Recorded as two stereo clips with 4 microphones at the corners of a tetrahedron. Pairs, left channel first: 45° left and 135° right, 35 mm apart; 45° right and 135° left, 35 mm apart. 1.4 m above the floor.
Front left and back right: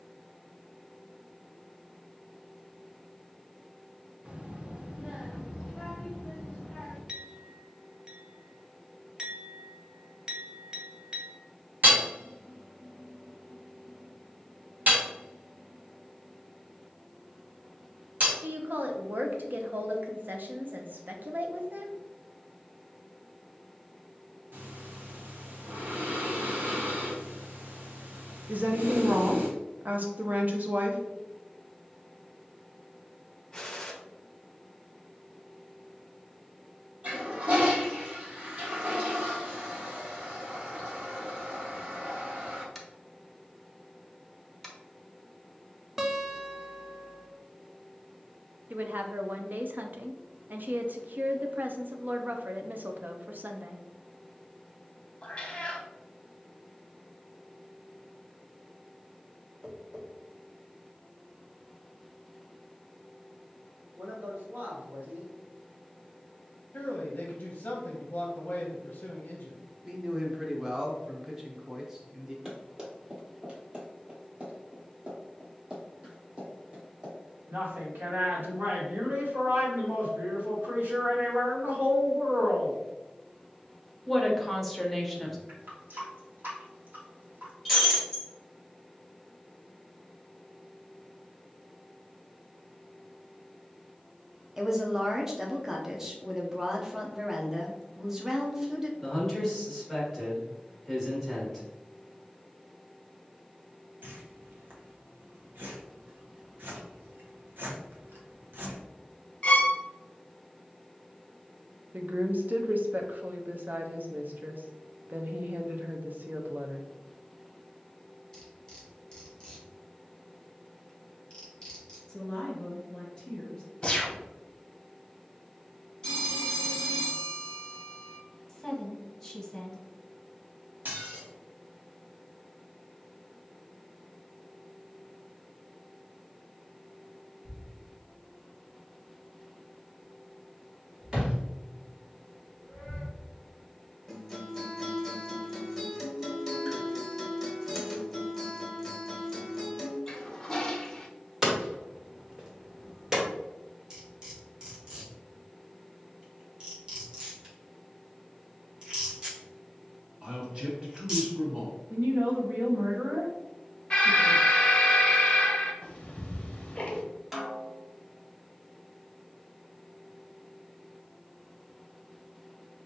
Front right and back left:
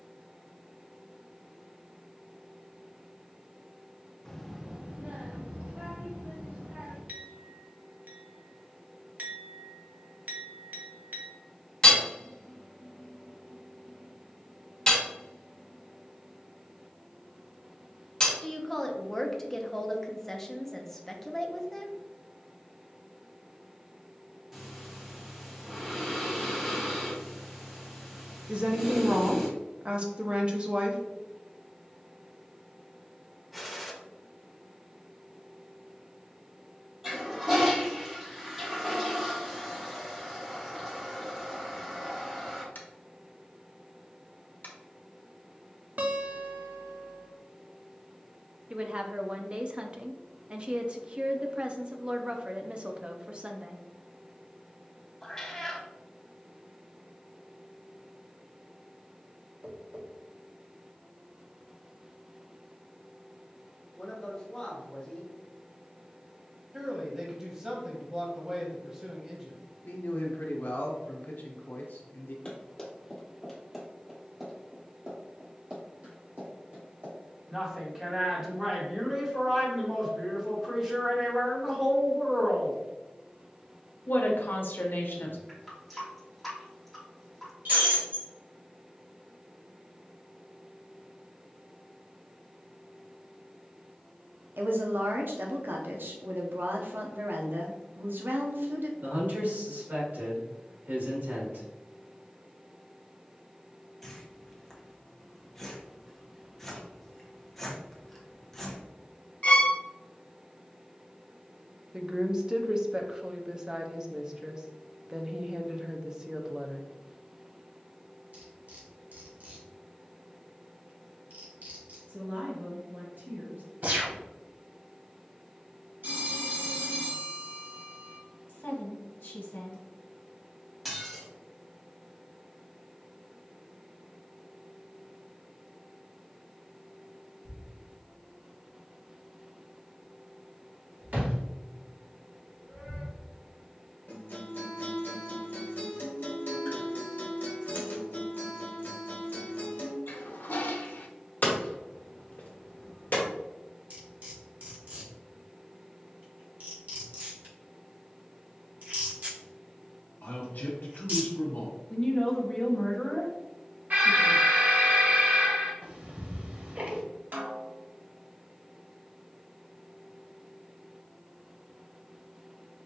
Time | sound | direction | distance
4.2 | a child speaking | 110° right | 0.5 m
7.1 | a clink | 160° left | 0.6 m
11.8 | hammering | 110° right | 1.1 m
18.4 | a woman speaking | 125° right | 0.6 m
24.5 | breathing | 145° right | 1.0 m
28.5 | a woman speaking | 170° right | 0.7 m
33.5 | a gunshot | 55° left | 0.7 m
37.0 | a toilet flushing | 150° right | 1.1 m
42.8 | tapping | 45° right | 0.8 m
46.0 | a guitar | 150° left | 0.6 m
48.7 | a woman speaking | 165° right | 0.5 m
55.2 | a cat meowing | 25° left | 0.8 m
59.6 | tapping | 165° left | 1.8 m
64.0 | a man speaking | 115° right | 1.4 m
66.7 | a man speaking | 75° left | 0.6 m
69.8 | a man speaking | 60° right | 0.9 m
72.5 | running footsteps | 85° right | 1.6 m
77.5 | a woman speaking | 145° right | 1.4 m
84.1 | a woman speaking | 45° right | 0.8 m
85.5 | a running tap | 135° right | 1.3 m
87.7 | breaking glass | 130° left | 1.9 m
94.6 | a woman speaking | 145° left | 0.5 m
99.0 | a man speaking | 140° left | 1.9 m
104.0 | a whoosh | 125° right | 0.8 m
109.4 | a violin | 5° left | 0.6 m
111.9 | a woman speaking | 155° right | 0.6 m
118.3 | cutlery clinking | 115° left | 1.5 m
122.1 | a woman speaking | 110° left | 1.9 m
123.8 | a gunshot | 105° left | 1.0 m
126.0 | a phone ringing | 115° left | 1.9 m
128.5 | a woman speaking | 40° right | 1.2 m
130.8 | dishes clattering | 135° right | 1.1 m
137.4 | a thud | 160° left | 2.0 m
144.1 | a guitar | 45° right | 1.1 m
150.1 | a toilet flushing | 25° right | 0.5 m
151.4 | hammering | 65° right | 1.1 m
153.9 | cutlery clinking | 155° left | 1.5 m
160.2 | a man speaking | 75° right | 1.2 m
161.9 | a woman speaking | 115° right | 0.8 m
163.9 | an alarm | 105° left | 0.8 m
165.8 | ticking | 95° left | 0.7 m
167.3 | a snare drum | 145° left | 0.7 m